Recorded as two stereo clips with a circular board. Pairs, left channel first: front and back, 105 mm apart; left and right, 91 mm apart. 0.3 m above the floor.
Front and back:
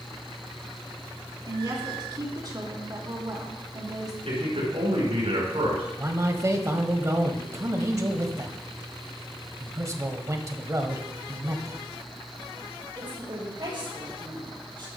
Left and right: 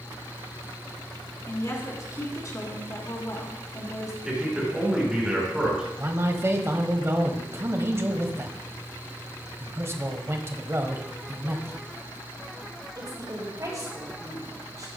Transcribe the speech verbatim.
In the effort to keep the children that were well, and those... If he could only be there first. By my faith, I will go and become an angel with them. And Percival went to the road and met them. It's the place.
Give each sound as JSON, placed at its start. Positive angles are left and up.
{"t": 1.5, "sound": "a woman speaking", "azimuth_deg": 135, "distance_m": 3.0}
{"t": 4.2, "sound": "a man speaking", "azimuth_deg": -170, "distance_m": 4.5}
{"t": 6.0, "sound": "a man speaking", "azimuth_deg": -135, "distance_m": 1.2}
{"t": 13.0, "sound": "a woman speaking", "azimuth_deg": -140, "distance_m": 6.5}